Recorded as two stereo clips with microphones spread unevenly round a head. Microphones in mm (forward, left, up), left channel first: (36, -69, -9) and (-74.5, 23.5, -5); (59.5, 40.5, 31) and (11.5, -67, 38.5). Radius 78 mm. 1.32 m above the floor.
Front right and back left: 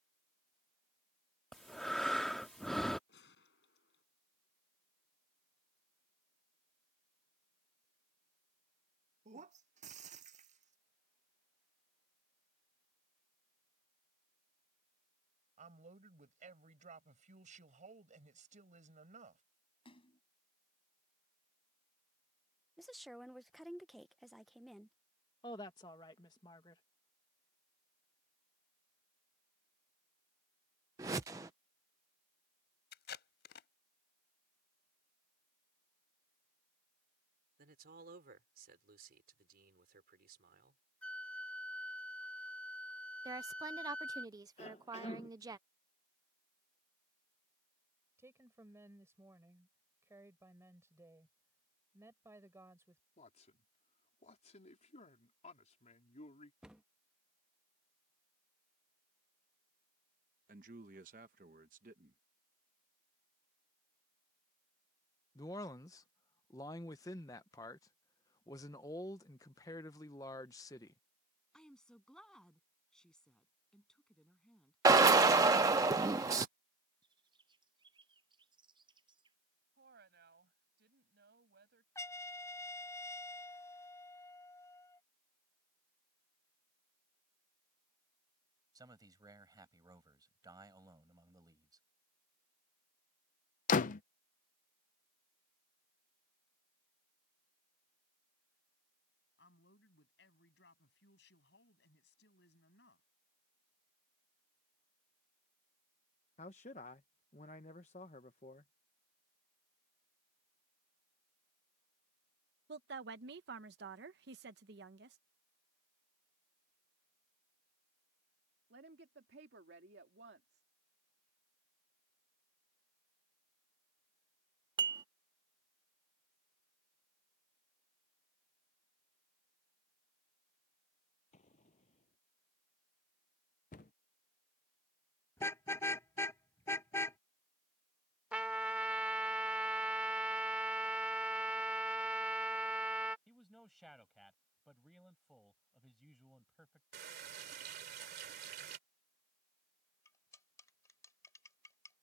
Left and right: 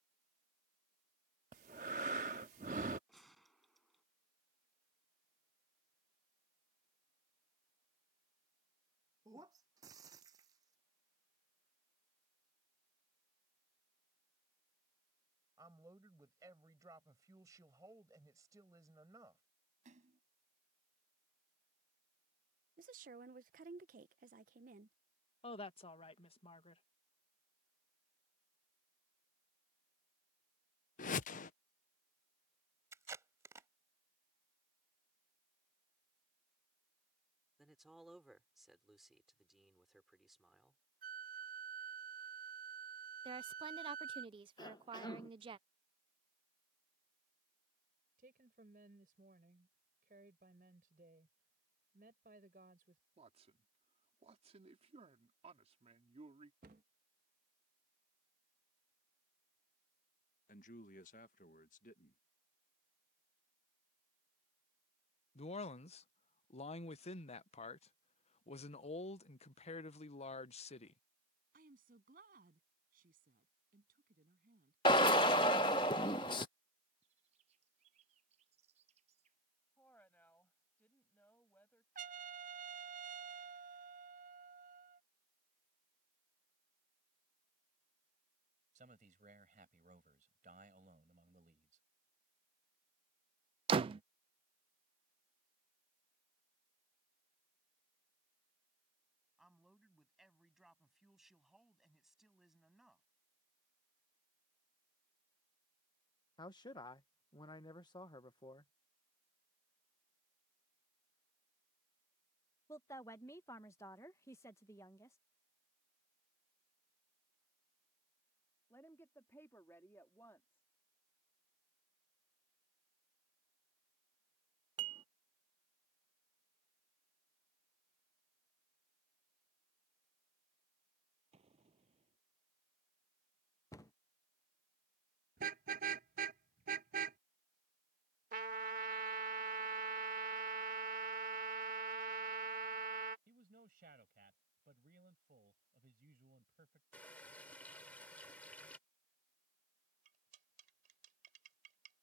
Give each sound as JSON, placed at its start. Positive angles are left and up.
{"t": 1.5, "sound": "breathing", "azimuth_deg": -130}
{"t": 3.1, "sound": "a gunshot", "azimuth_deg": -25}
{"t": 9.2, "sound": "breaking glass", "azimuth_deg": 180}
{"t": 15.6, "sound": "a man speaking", "azimuth_deg": 175}
{"t": 19.9, "sound": "a splash", "azimuth_deg": -95}
{"t": 22.8, "sound": "a woman speaking", "azimuth_deg": -130}
{"t": 25.4, "sound": "a woman speaking", "azimuth_deg": 25}
{"t": 31.0, "sound": "a whoosh", "azimuth_deg": 70}
{"t": 32.9, "sound": "tape being pulled", "azimuth_deg": -50}
{"t": 37.6, "sound": "a man speaking", "azimuth_deg": 160}
{"t": 41.0, "sound": "a flute", "azimuth_deg": -120}
{"t": 43.2, "sound": "a woman speaking", "azimuth_deg": -155}
{"t": 44.6, "sound": "a cough", "azimuth_deg": 15}
{"t": 48.2, "sound": "a woman speaking", "azimuth_deg": -150}
{"t": 53.2, "sound": "a man speaking", "azimuth_deg": -80}
{"t": 56.6, "sound": "a cupboard door", "azimuth_deg": -135}
{"t": 60.5, "sound": "a man speaking", "azimuth_deg": 95}
{"t": 65.3, "sound": "a man speaking", "azimuth_deg": 30}
{"t": 71.5, "sound": "a woman speaking", "azimuth_deg": -125}
{"t": 74.8, "sound": "a drill", "azimuth_deg": 100}
{"t": 77.0, "sound": "a bird", "azimuth_deg": -160}
{"t": 79.8, "sound": "a woman speaking", "azimuth_deg": 145}
{"t": 82.0, "sound": "a trumpet", "azimuth_deg": -110}
{"t": 88.8, "sound": "a man speaking", "azimuth_deg": -155}
{"t": 93.7, "sound": "a door slam", "azimuth_deg": -70}
{"t": 99.4, "sound": "a man speaking", "azimuth_deg": -25}
{"t": 106.4, "sound": "a man speaking", "azimuth_deg": 10}
{"t": 112.7, "sound": "a woman speaking", "azimuth_deg": 140}
{"t": 118.7, "sound": "a woman speaking", "azimuth_deg": 140}
{"t": 124.8, "sound": "dishes clattering", "azimuth_deg": -170}
{"t": 131.3, "sound": "an explosion", "azimuth_deg": -80}
{"t": 133.7, "sound": "a cupboard door", "azimuth_deg": 5}
{"t": 135.4, "sound": "a car horn", "azimuth_deg": -115}
{"t": 138.3, "sound": "a trumpet", "azimuth_deg": -140}
{"t": 143.3, "sound": "a man speaking", "azimuth_deg": -130}
{"t": 146.9, "sound": "a running tap", "azimuth_deg": 150}
{"t": 150.1, "sound": "cutlery clinking", "azimuth_deg": -110}